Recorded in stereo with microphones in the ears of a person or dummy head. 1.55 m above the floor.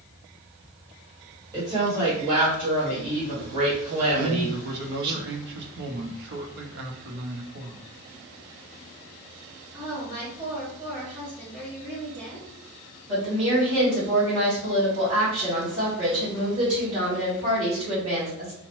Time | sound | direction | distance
1.5 | a woman speaking | 20° right (ahead or behind) | 1.7 m
4.2 | a man speaking | 65° right (ahead or behind) | 0.7 m
9.7 | a woman speaking | 20° right (ahead or behind) | 1.7 m
13.1 | a woman speaking | 40° right (ahead or behind) | 1.8 m